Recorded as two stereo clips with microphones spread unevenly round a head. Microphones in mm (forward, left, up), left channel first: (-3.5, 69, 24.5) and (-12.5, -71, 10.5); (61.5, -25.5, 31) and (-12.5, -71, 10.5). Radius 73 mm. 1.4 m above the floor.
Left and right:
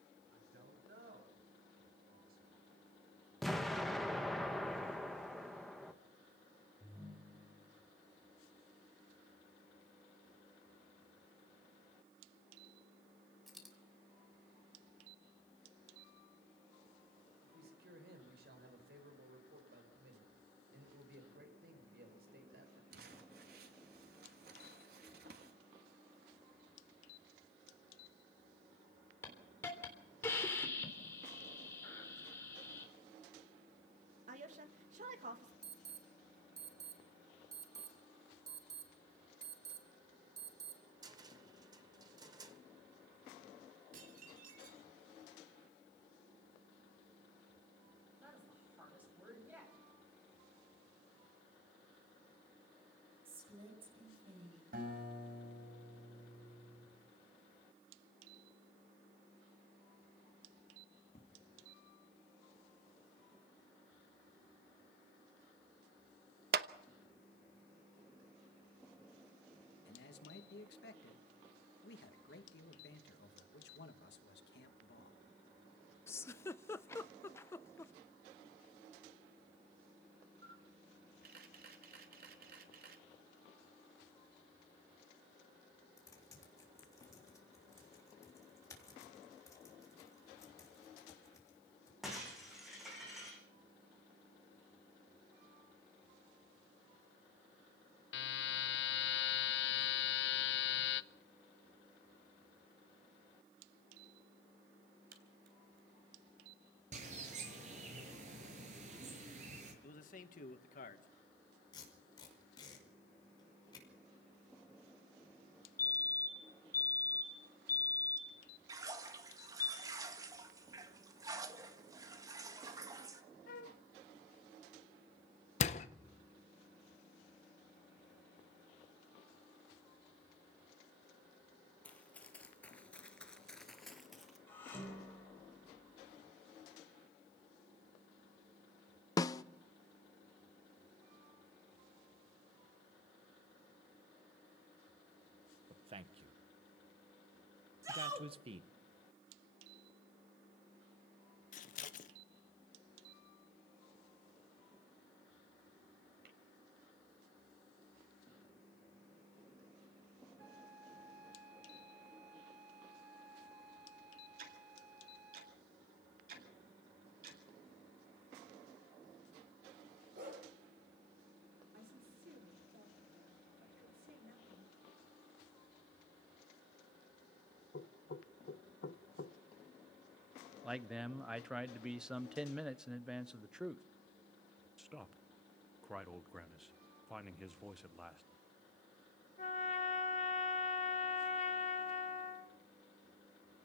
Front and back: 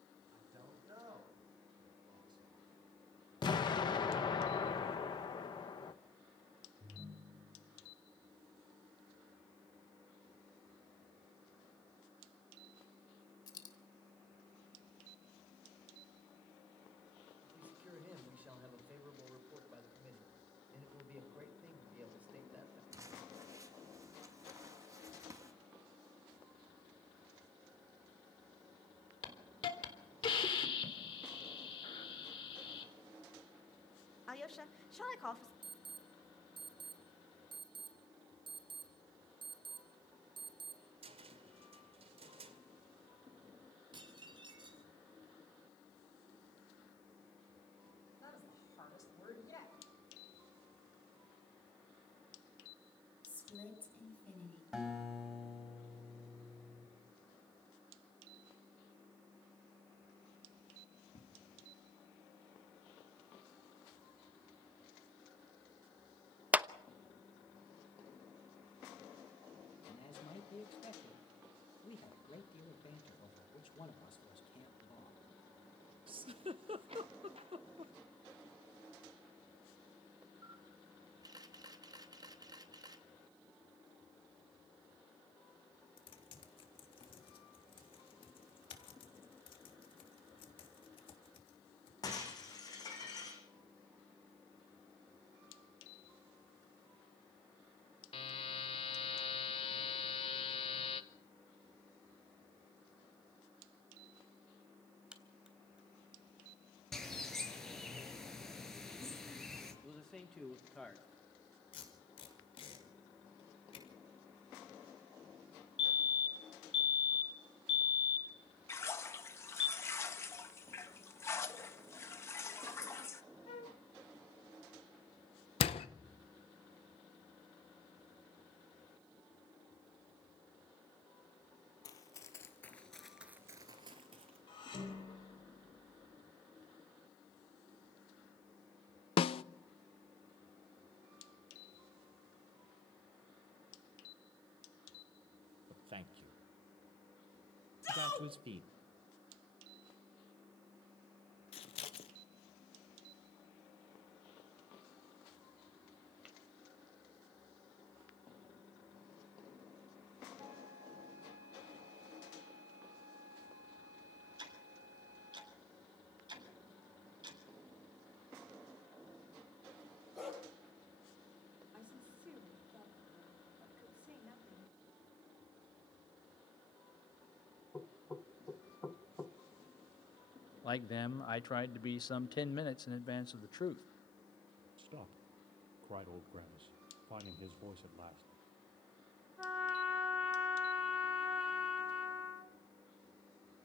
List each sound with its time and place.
0.3 s a man speaking: 95° right, 9 m; by 2.9 s 120° right, 8 m
3.4 s an explosion: 5° right, 1.8 m
6.8 s a ringtone: 175° right, 3 m
13.5 s a dropped coin: 5° right, 3.5 m
17.4 s a man speaking: 75° right, 5.5 m
22.9 s crumpling: 100° right, 3 m
29.2 s a hiss: 10° left, 3.5 m
34.3 s a woman speaking: 55° right, 2 m
35.6 s an alarm: 155° right, 3.5 m
41.0 s a cupboard door: 155° right, 2 m
43.9 s dishes clattering: 120° right, 7 m
48.2 s a woman speaking: 15° right, 7.5 m
53.2 s a woman speaking: 40° right, 8.5 m
54.7 s a guitar: 65° right, 5.5 m
61.1 s an explosion: 40° left, 3 m
66.5 s a clap: 70° right, 1.0 m
69.8 s a man speaking: 85° left, 2 m
76.1 s a giggle: 155° left, 0.5 m
80.4 s a camera shutter: 110° right, 3 m
86.0 s typing on a keyboard: 20° left, 3.5 m
92.0 s breaking glass: 5° right, 7.5 m
98.1 s a buzzer: 85° left, 0.7 m
105.1 s a crack: 65° right, 3 m
106.9 s a bird: 50° right, 6.5 m
109.8 s a man speaking: 120° left, 1.8 m
111.7 s tape being pulled: 25° left, 6 m
115.8 s a fire alarm: 15° left, 3 m
118.7 s a splash: 25° right, 1.6 m
123.5 s a flute: 65° left, 1.0 m
125.6 s a door slam: 45° left, 0.8 m
131.8 s running footsteps: 10° left, 2.5 m; by 134.4 s 175° left, 2.5 m
134.5 s dishes clattering: 10° left, 5.5 m
139.2 s a snare drum: 20° left, 0.6 m
145.7 s a man speaking: 145° right, 1.1 m
147.8 s a shout: 25° right, 3.5 m
151.5 s scissors: 55° left, 1.0 m
156.2 s tapping: 70° right, 4 m
160.4 s a flute: 95° right, 6 m
164.4 s ticking: 115° right, 8.5 m
170.2 s a dog barking: 60° right, 9 m
171.7 s a woman speaking: 70° right, 5 m
177.7 s knocking: 110° left, 0.8 m
180.6 s a man speaking: 10° right, 0.6 m
184.8 s a man speaking: straight behind, 1.0 m
189.4 s a trumpet: 120° left, 2.5 m